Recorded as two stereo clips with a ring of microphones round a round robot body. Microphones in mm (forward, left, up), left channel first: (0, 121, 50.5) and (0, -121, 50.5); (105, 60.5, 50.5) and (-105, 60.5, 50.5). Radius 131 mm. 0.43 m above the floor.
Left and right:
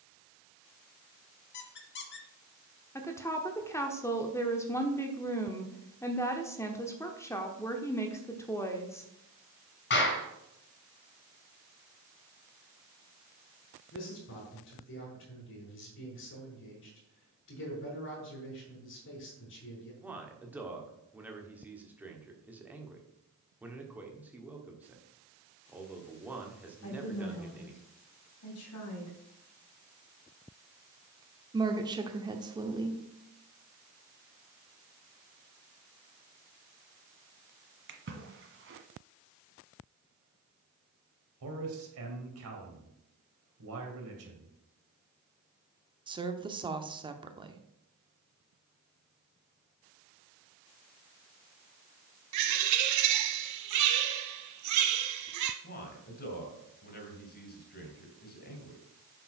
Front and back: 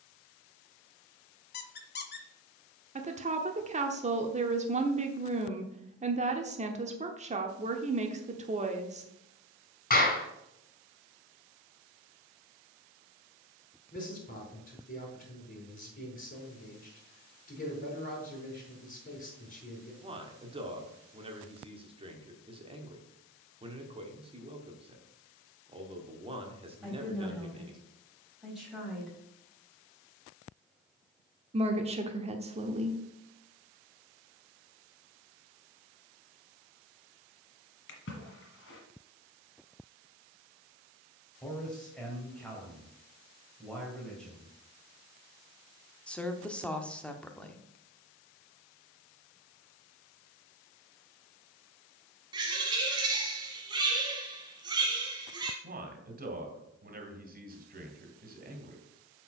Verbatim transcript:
At the top of the castle there is one big room, and that is Santa's workshop, where he makes the toys. Missus Poppy took the opportunity of his being so engaged to get a better observation of his face than she had yet. Why, a dog, whenever he sees a stranger, is angry. When an acquaintance, he welcomes him, although the one has I never done him any. I tried. Margaret shook her head slowly. Horace M. Callan. Why religion? Serve the sauce separately. Why, a dog, whenever he sees a stranger, is angry.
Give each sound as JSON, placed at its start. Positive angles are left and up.
{"t": 1.5, "sound": "a squeak", "azimuth_deg": 40, "distance_m": 1.2}
{"t": 3.0, "sound": "a woman speaking", "azimuth_deg": 160, "distance_m": 1.0}
{"t": 9.9, "sound": "a clap", "azimuth_deg": 45, "distance_m": 4.5}
{"t": 13.9, "sound": "a man speaking", "azimuth_deg": 50, "distance_m": 4.0}
{"t": 20.0, "sound": "a man speaking", "azimuth_deg": -165, "distance_m": 1.5}
{"t": 26.8, "sound": "a woman speaking", "azimuth_deg": 95, "distance_m": 3.5}
{"t": 31.5, "sound": "a woman speaking", "azimuth_deg": -150, "distance_m": 1.0}
{"t": 37.9, "sound": "a splash", "azimuth_deg": -45, "distance_m": 1.4}
{"t": 41.4, "sound": "a man speaking", "azimuth_deg": -85, "distance_m": 2.5}
{"t": 46.1, "sound": "a woman speaking", "azimuth_deg": -75, "distance_m": 0.8}
{"t": 52.3, "sound": "a bird", "azimuth_deg": -105, "distance_m": 1.0}
{"t": 55.6, "sound": "a man speaking", "azimuth_deg": 135, "distance_m": 2.5}